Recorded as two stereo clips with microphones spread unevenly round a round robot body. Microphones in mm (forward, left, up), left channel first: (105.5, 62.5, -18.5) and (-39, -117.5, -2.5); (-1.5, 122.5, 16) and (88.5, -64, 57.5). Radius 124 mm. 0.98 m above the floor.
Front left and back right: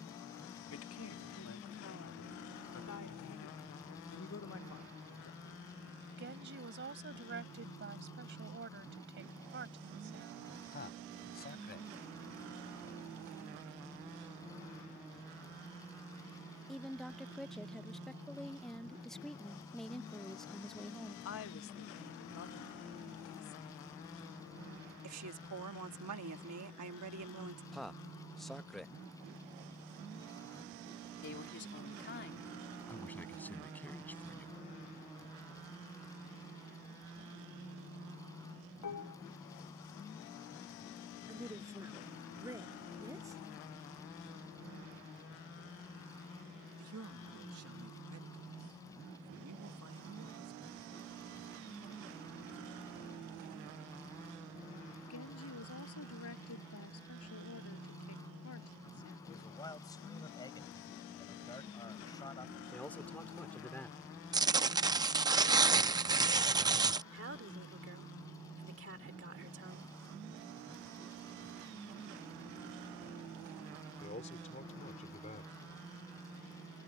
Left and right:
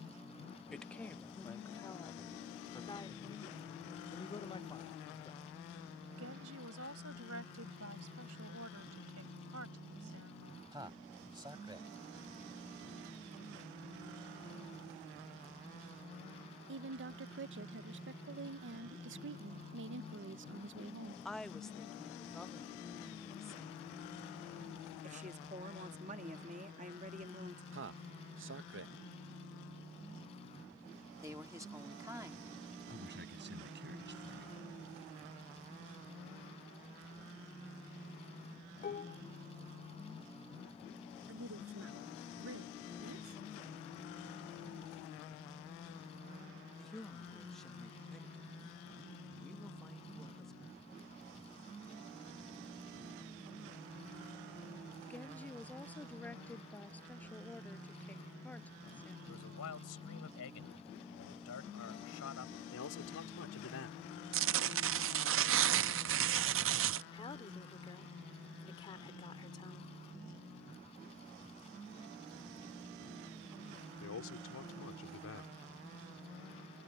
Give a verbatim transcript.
It came like cloud. By you go to my file. Genji was also directed by special order to take part in this. Ah, something. Even Doctor Pritchett had respectfully and discreetly made inquiries on his way home. I was thinking nothing. If she is poor and wants money of me, I am ready and willing to... Ah, sacre. They were his own kind. I wish I could send a carriage for you. A little flower. Red, yes? Your mother should make evidence. We will find your husband. Genji was also directed by special order to take part in this. There was a wild scream of agony, and the dark arm shot up. They also talked much of the band. Howdy, little girl. The cat had got her tongue. They also talked much of the band.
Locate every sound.
0.7 s a woman speaking: 30° left; by 4.0 s 50° left
4.1 s a man speaking: 60° left
6.2 s a woman speaking: 95° right
10.7 s a man speaking: 5° left
16.7 s a woman speaking: 35° right
21.2 s a woman speaking: 30° left
25.0 s a woman speaking: 125° right
27.7 s a man speaking: 35° right
31.2 s a woman speaking: 15° left
32.9 s a man speaking: 30° right
38.8 s dishes clattering: 65° left
41.3 s a woman speaking: 55° right
46.8 s a man speaking: 160° right
55.1 s a woman speaking: 35° left
59.3 s a man speaking: 125° left
62.7 s a man speaking: 135° left
64.3 s tearing paper: 60° right
67.1 s a woman speaking: 175° right
74.0 s a man speaking: 115° left